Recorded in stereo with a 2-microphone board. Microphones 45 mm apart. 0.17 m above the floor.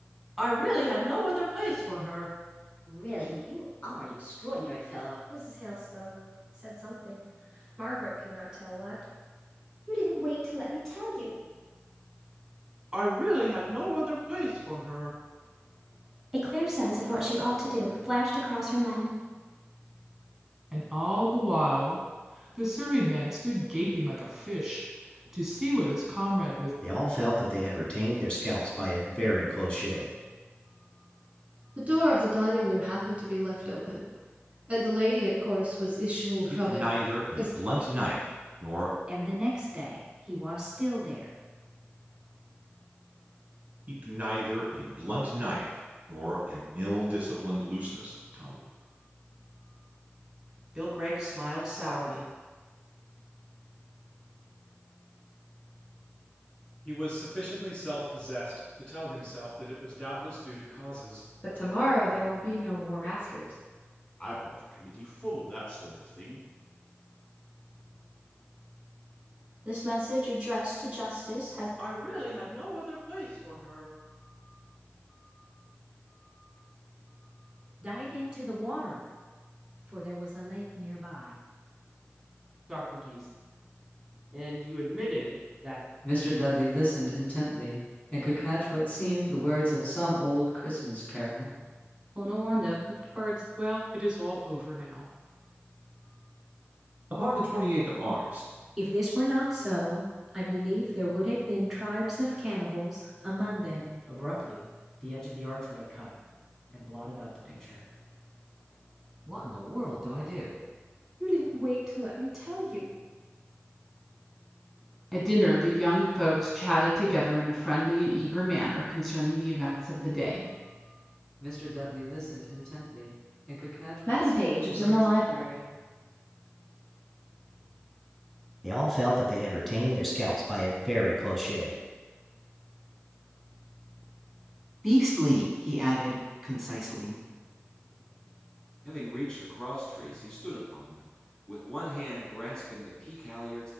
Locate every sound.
0.4 s a woman speaking: 5° left (ahead or behind), 1.3 m
2.9 s a woman speaking: 40° left (ahead or behind), 1.5 m
5.3 s a woman speaking: 15° right (ahead or behind), 1.6 m
9.9 s a woman speaking: 10° left (ahead or behind), 1.8 m
12.9 s a woman speaking: 15° right (ahead or behind), 1.1 m
16.3 s a woman speaking: 5° left (ahead or behind), 1.2 m
20.7 s a woman speaking: 5° right (ahead or behind), 1.2 m
26.8 s a man speaking: 25° left (ahead or behind), 1.1 m
31.8 s a woman speaking: 25° right (ahead or behind), 1.5 m
36.5 s a man speaking: 30° right (ahead or behind), 1.3 m
39.1 s a woman speaking: 15° right (ahead or behind), 1.1 m
43.9 s a man speaking: 30° right (ahead or behind), 1.8 m
50.8 s a man speaking: 15° right (ahead or behind), 1.5 m
56.9 s a man speaking: 20° left (ahead or behind), 1.6 m
61.4 s a woman speaking: 45° left (ahead or behind), 1.7 m
64.2 s a man speaking: 25° left (ahead or behind), 1.3 m
69.7 s a woman speaking: 15° right (ahead or behind), 1.8 m
71.8 s a woman speaking: 20° left (ahead or behind), 1.6 m
77.8 s a woman speaking: 20° right (ahead or behind), 1.5 m
82.7 s a man speaking: centre (ahead or behind), 1.1 m
86.0 s a man speaking: 35° left (ahead or behind), 1.7 m
92.2 s a woman speaking: 15° right (ahead or behind), 1.2 m
93.6 s a woman speaking: 20° right (ahead or behind), 1.1 m
97.1 s a man speaking: 35° right (ahead or behind), 1.7 m
98.8 s a woman speaking: 5° right (ahead or behind), 1.8 m
104.1 s a man speaking: 10° left (ahead or behind), 1.3 m
109.3 s a man speaking: 5° right (ahead or behind), 1.1 m
111.2 s a woman speaking: 5° right (ahead or behind), 1.1 m
115.1 s a woman speaking: 5° left (ahead or behind), 1.1 m
121.4 s a man speaking: 10° left (ahead or behind), 1.5 m
124.1 s a woman speaking: 30° left (ahead or behind), 2.0 m
128.6 s a man speaking: 5° left (ahead or behind), 1.2 m
134.8 s a man speaking: centre (ahead or behind), 1.1 m
138.8 s a man speaking: 15° left (ahead or behind), 1.1 m